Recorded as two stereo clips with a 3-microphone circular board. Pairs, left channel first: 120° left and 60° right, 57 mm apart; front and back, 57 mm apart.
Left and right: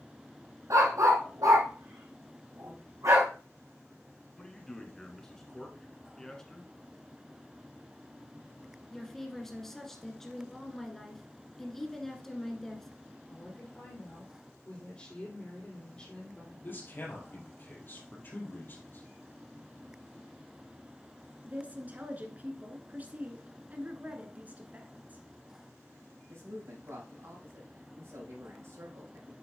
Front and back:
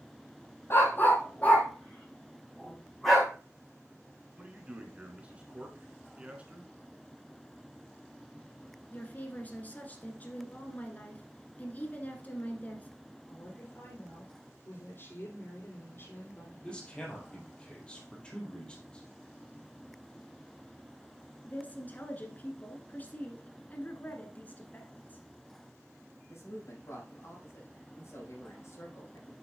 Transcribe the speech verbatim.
What are you doing here, Missus Cork? He asked her. Your favors are such that during all my life, and even after my death, all I could find out was that she had married an Englishman. This cannot be the case for two reasons. This intelligent people perceived and regretted these defects. This movement brought them opposite, and so they were encircled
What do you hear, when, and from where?
0.7 s a dog barking: 45° right, 2 m; by 3.3 s 85° right, 4 m
4.4 s a man speaking: 175° right, 1.8 m
8.9 s a woman speaking: 40° left, 1.6 m
13.3 s a woman speaking: 50° left, 4.5 m
16.6 s a man speaking: 70° left, 3.5 m
21.4 s a woman speaking: 30° right, 1.2 m
26.3 s a woman speaking: 35° right, 5 m